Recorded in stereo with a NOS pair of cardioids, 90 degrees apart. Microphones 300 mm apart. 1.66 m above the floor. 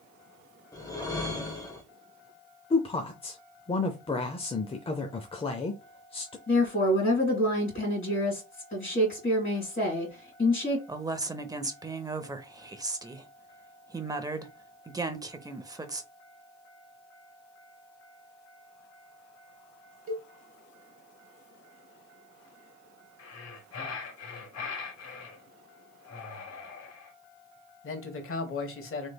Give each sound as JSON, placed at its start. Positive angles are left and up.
{"t": 0.7, "sound": "a whoosh", "azimuth_deg": 15, "distance_m": 1.2}
{"t": 2.7, "sound": "a woman speaking", "azimuth_deg": 20, "distance_m": 0.6}
{"t": 6.5, "sound": "a woman speaking", "azimuth_deg": 30, "distance_m": 2.0}
{"t": 10.9, "sound": "a woman speaking", "azimuth_deg": -10, "distance_m": 0.7}
{"t": 20.1, "sound": "a cowbell", "azimuth_deg": -30, "distance_m": 1.9}
{"t": 23.2, "sound": "breathing", "azimuth_deg": 65, "distance_m": 1.6}
{"t": 27.8, "sound": "a man speaking", "azimuth_deg": 45, "distance_m": 1.3}